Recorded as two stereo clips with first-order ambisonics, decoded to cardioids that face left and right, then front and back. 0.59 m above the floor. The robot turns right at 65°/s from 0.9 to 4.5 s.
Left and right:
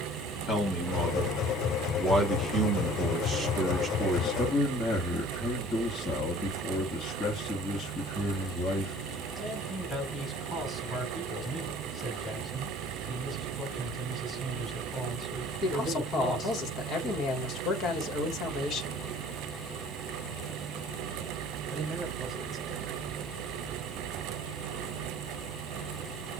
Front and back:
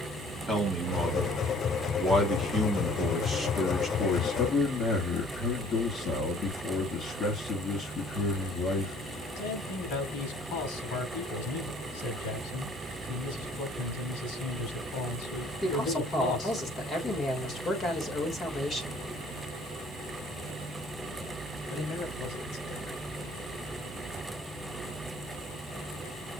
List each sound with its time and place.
0.5 s a man speaking: 125° left, 1.2 m; by 3.9 s 40° right, 1.2 m
4.0 s a man speaking: straight ahead, 1.4 m; by 8.9 s 35° left, 1.4 m
9.4 s a man speaking: 5° right, 4.5 m
15.6 s a man speaking: 60° left, 1.5 m
21.7 s a man speaking: 25° right, 1.5 m